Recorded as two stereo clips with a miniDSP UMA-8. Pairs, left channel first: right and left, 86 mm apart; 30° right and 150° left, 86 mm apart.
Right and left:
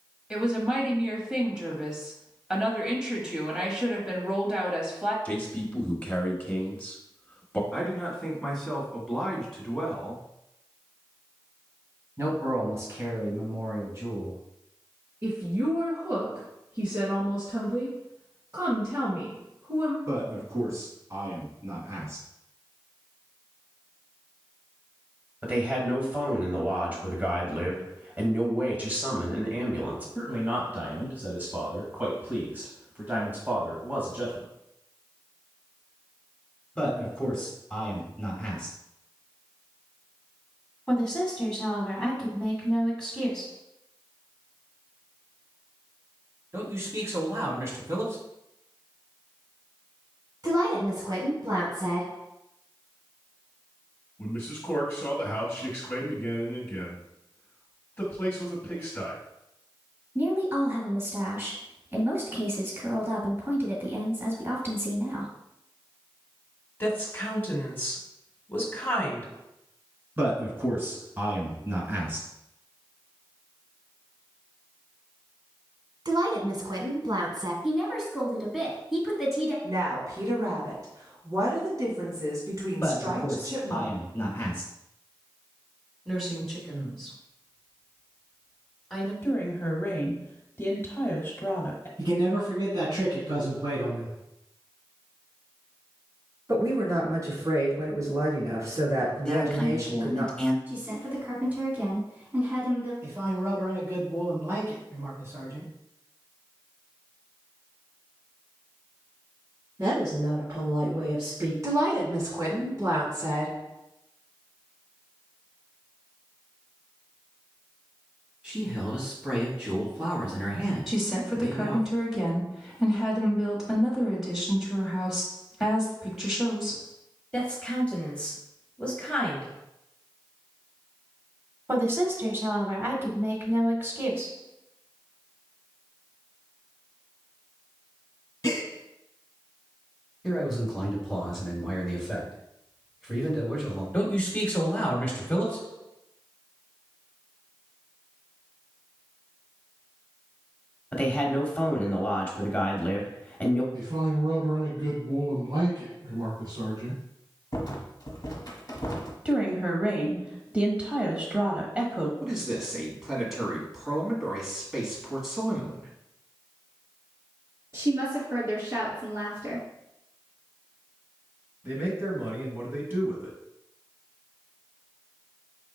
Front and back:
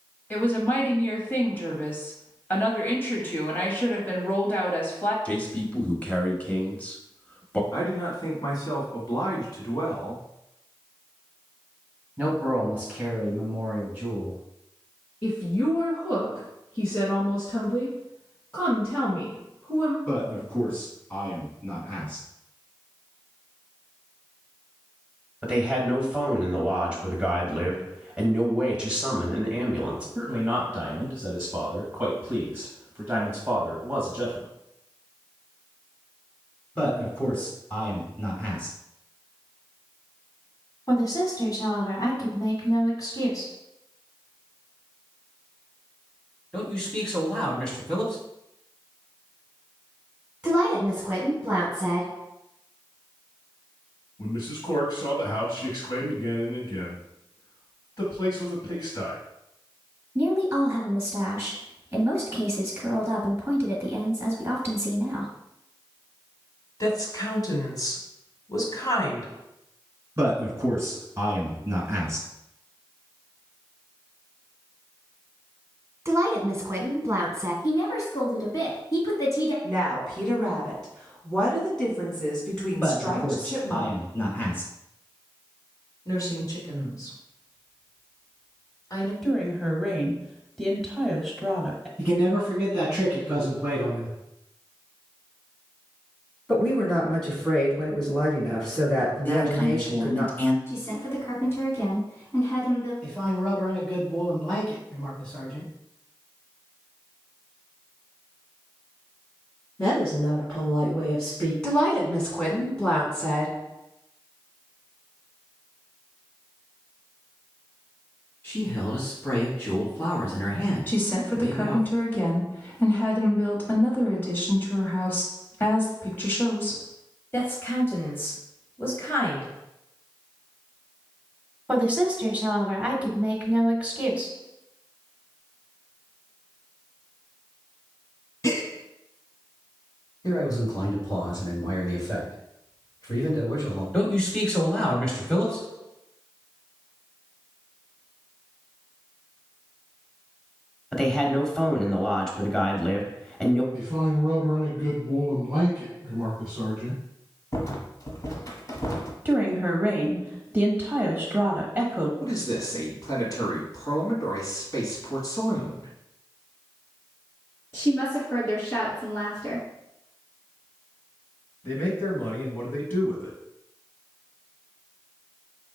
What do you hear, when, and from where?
0.3 s a woman speaking: 15° left, 1.3 m
5.2 s a man speaking: 65° right, 0.9 m
7.7 s a man speaking: 5° right, 1.8 m
12.2 s a man speaking: 95° left, 1.9 m
15.2 s a woman speaking: 45° left, 2 m
20.1 s a man speaking: 40° left, 2.5 m
25.4 s a man speaking: 105° left, 1.3 m
30.1 s a man speaking: 125° left, 1.3 m
36.8 s a man speaking: 45° right, 1.5 m
40.9 s a woman speaking: 10° right, 1.9 m
46.5 s a man speaking: 50° left, 1.7 m
50.4 s a woman speaking: 80° left, 2.5 m
54.2 s a man speaking: 40° right, 1.9 m
60.1 s a woman speaking: 115° left, 1.6 m
66.8 s a woman speaking: 30° right, 1.4 m
70.2 s a man speaking: 135° left, 1.3 m
76.0 s a woman speaking: 100° left, 1.7 m
77.6 s a woman speaking: 5° left, 2.0 m
79.6 s a woman speaking: 50° left, 2.5 m
82.8 s a man speaking: 65° right, 1.0 m
86.0 s a woman speaking: 5° right, 2.5 m
89.2 s a woman speaking: 120° right, 1.2 m
92.0 s a man speaking: 75° left, 2.5 m
96.5 s a woman speaking: 50° left, 2 m
99.2 s a man speaking: 30° right, 0.9 m
100.7 s a woman speaking: 25° left, 2.5 m
103.0 s a man speaking: 45° left, 2.0 m
109.8 s a woman speaking: 50° left, 2 m
111.6 s a woman speaking: 50° left, 2 m
118.4 s a man speaking: 25° left, 1.4 m
120.9 s a woman speaking: 5° left, 1.3 m
127.3 s a woman speaking: 30° right, 1.2 m
131.7 s a woman speaking: 95° left, 1.0 m
138.4 s a gasp: 60° right, 1.3 m
140.2 s a man speaking: straight ahead, 2.5 m
143.9 s a man speaking: 85° right, 1.3 m
150.9 s a man speaking: 100° right, 1.0 m
153.7 s a man speaking: 70° left, 2 m
157.5 s a rattle: 65° right, 1.1 m
159.2 s a woman speaking: 140° left, 1.2 m
162.2 s a man speaking: 5° left, 1.8 m
167.7 s a woman speaking: 45° left, 2.5 m
171.6 s a man speaking: 35° left, 1.9 m